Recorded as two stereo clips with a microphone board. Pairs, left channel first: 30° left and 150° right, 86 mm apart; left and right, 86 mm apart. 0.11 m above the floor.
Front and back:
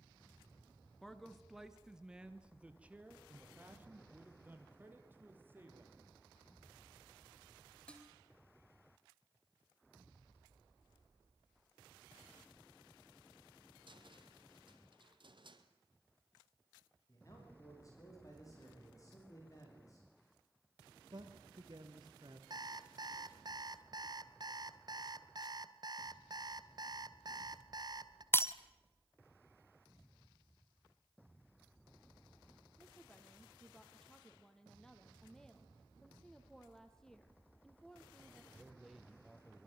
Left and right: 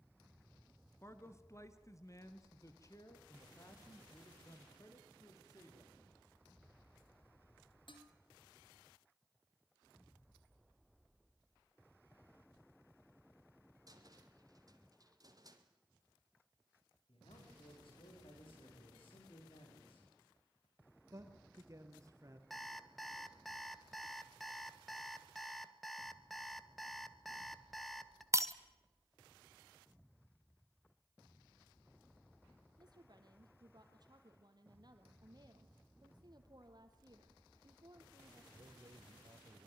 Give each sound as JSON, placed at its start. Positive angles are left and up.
{"t": 1.0, "sound": "a man speaking", "azimuth_deg": 110, "distance_m": 1.6}
{"t": 7.9, "sound": "dishes clattering", "azimuth_deg": 110, "distance_m": 3.0}
{"t": 13.9, "sound": "a cupboard door", "azimuth_deg": -130, "distance_m": 2.5}
{"t": 17.1, "sound": "a man speaking", "azimuth_deg": 80, "distance_m": 8.5}
{"t": 21.1, "sound": "a man speaking", "azimuth_deg": -135, "distance_m": 3.0}
{"t": 22.5, "sound": "an alarm clock", "azimuth_deg": 180, "distance_m": 1.3}
{"t": 28.3, "sound": "breaking glass", "azimuth_deg": -35, "distance_m": 1.0}
{"t": 32.8, "sound": "a woman speaking", "azimuth_deg": -55, "distance_m": 3.0}
{"t": 38.5, "sound": "a man speaking", "azimuth_deg": -65, "distance_m": 2.5}